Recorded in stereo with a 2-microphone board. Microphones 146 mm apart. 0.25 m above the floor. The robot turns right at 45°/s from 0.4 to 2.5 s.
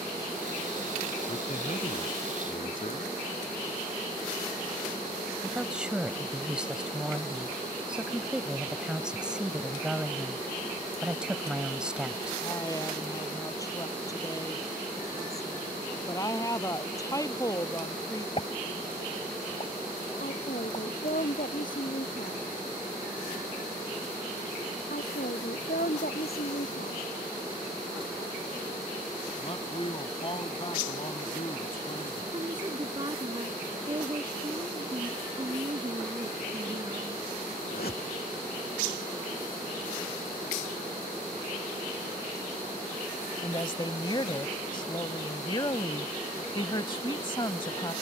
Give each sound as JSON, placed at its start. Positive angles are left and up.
{"t": 1.3, "sound": "a man speaking", "azimuth_deg": 45}
{"t": 5.4, "sound": "a woman speaking", "side_deg": -5}
{"t": 12.4, "sound": "a woman speaking", "side_deg": 20}
{"t": 18.4, "sound": "a pop", "side_deg": 35}
{"t": 20.2, "sound": "a woman speaking", "side_deg": 60}
{"t": 24.9, "sound": "a woman speaking", "side_deg": 85}
{"t": 29.4, "sound": "a man speaking", "side_deg": 40}
{"t": 32.3, "sound": "a woman speaking", "side_deg": -30}
{"t": 37.6, "sound": "a whoosh", "side_deg": 80}
{"t": 43.4, "sound": "a woman speaking", "side_deg": 30}